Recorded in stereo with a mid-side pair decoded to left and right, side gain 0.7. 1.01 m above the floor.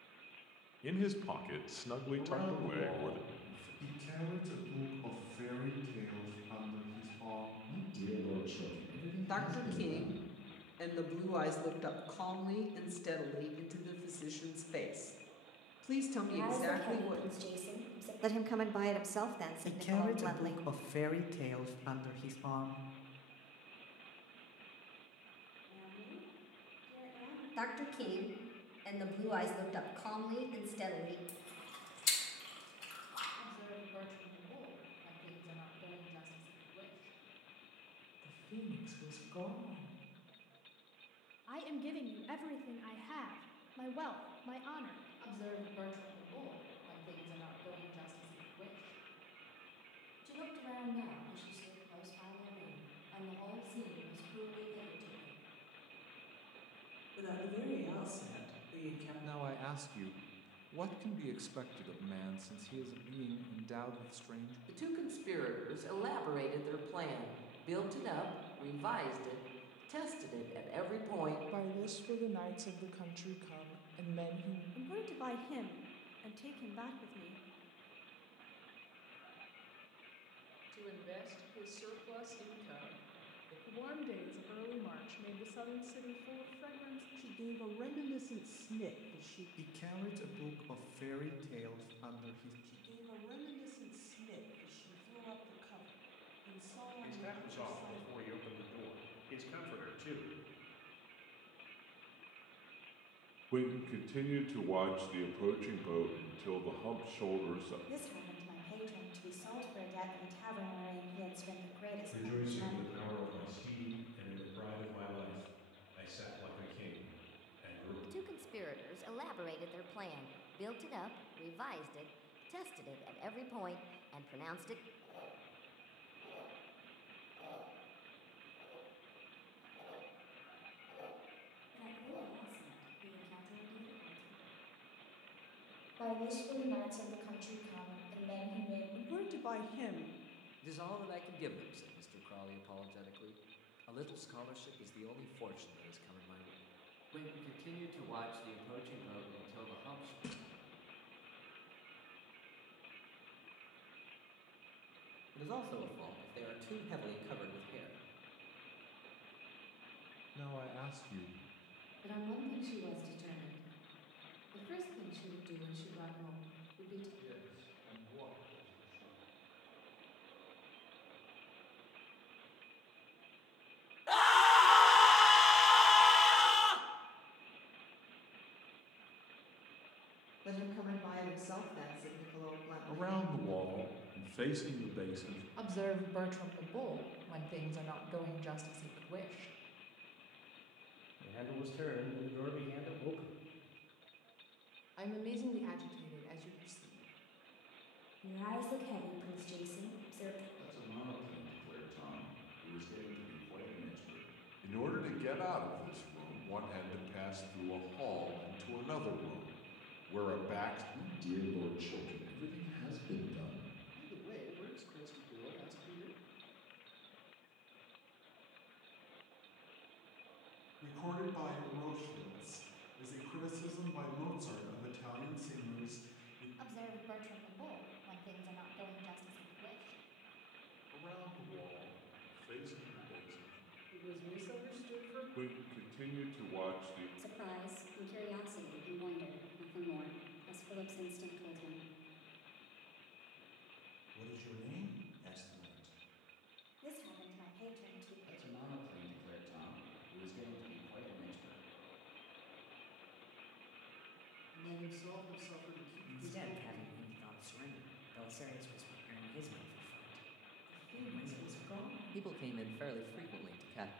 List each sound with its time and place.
0.8 s a man speaking: 15° left, 0.7 m
2.2 s a man speaking: 50° left, 1.4 m
3.8 s a man speaking: 40° left, 1.9 m
7.7 s a man speaking: 55° left, 3 m
9.3 s a woman speaking: 40° left, 1.0 m
16.2 s a woman speaking: 45° right, 1.3 m
18.2 s a woman speaking: 35° right, 0.7 m
19.6 s a man speaking: 65° left, 0.6 m
25.7 s a woman speaking: 65° left, 2.5 m
27.6 s a woman speaking: 15° left, 1.4 m
31.3 s chewing: 60° left, 1.7 m
33.4 s a woman speaking: 70° left, 2 m
38.2 s a woman speaking: 65° left, 3 m
41.5 s a woman speaking: 5° left, 0.9 m
45.2 s a woman speaking: 40° left, 1.8 m
50.2 s a woman speaking: 55° left, 2.5 m
57.2 s a woman speaking: 55° left, 2.5 m
59.2 s a man speaking: 50° right, 0.6 m
64.7 s a woman speaking: 55° right, 1.1 m
71.5 s a woman speaking: 65° right, 0.6 m
74.8 s a woman speaking: 15° left, 0.8 m
80.7 s a woman speaking: 35° right, 1.3 m
83.7 s a woman speaking: 65° left, 0.8 m
87.2 s a woman speaking: 20° right, 0.5 m
89.6 s a man speaking: 40° left, 1.0 m
92.6 s a woman speaking: 50° right, 1.5 m
97.0 s a man speaking: 65° left, 1.2 m
103.5 s a man speaking: 35° right, 0.6 m
107.9 s a woman speaking: 55° left, 1.6 m
112.1 s a man speaking: 55° left, 2.5 m
118.0 s a woman speaking: 5° left, 0.5 m
125.0 s a squeak: 60° left, 3 m
131.7 s a woman speaking: 35° left, 1.9 m
136.0 s a woman speaking: 55° left, 2.5 m
138.9 s a woman speaking: 60° left, 0.7 m
140.6 s a man speaking: 60° left, 0.7 m
147.1 s a man speaking: 50° right, 1.6 m
150.2 s a splash: 35° left, 0.9 m
155.3 s a man speaking: 65° right, 1.0 m
160.3 s a man speaking: 25° left, 0.6 m
162.0 s a woman speaking: 55° left, 2 m
167.2 s a man speaking: 70° left, 3 m
174.1 s a scream: 20° left, 0.6 m
180.4 s a woman speaking: 55° left, 1.2 m
182.9 s a man speaking: 5° right, 0.9 m
185.6 s a woman speaking: 20° right, 1.2 m
191.2 s a man speaking: 65° left, 0.7 m
195.0 s a woman speaking: straight ahead, 1.2 m
198.2 s a woman speaking: 60° left, 0.9 m
200.6 s a man speaking: 70° left, 3 m
204.6 s a man speaking: 65° left, 1.0 m
210.9 s a man speaking: 55° left, 1.6 m
213.9 s a man speaking: 20° left, 1.1 m
220.8 s a man speaking: 45° left, 2 m
226.6 s a woman speaking: 50° right, 1.5 m
230.9 s a man speaking: 35° left, 1.5 m
233.9 s a woman speaking: 50° right, 1.4 m
235.3 s a man speaking: 55° right, 0.7 m
237.2 s a woman speaking: 50° left, 1.6 m
244.1 s a man speaking: 60° left, 2.5 m
246.8 s a woman speaking: 60° left, 2.0 m
248.3 s a man speaking: 55° left, 3 m
254.5 s a man speaking: 45° left, 2.5 m
256.1 s a man speaking: 50° left, 1.1 m
260.7 s a woman speaking: 65° left, 1.9 m
262.1 s a man speaking: 15° right, 0.7 m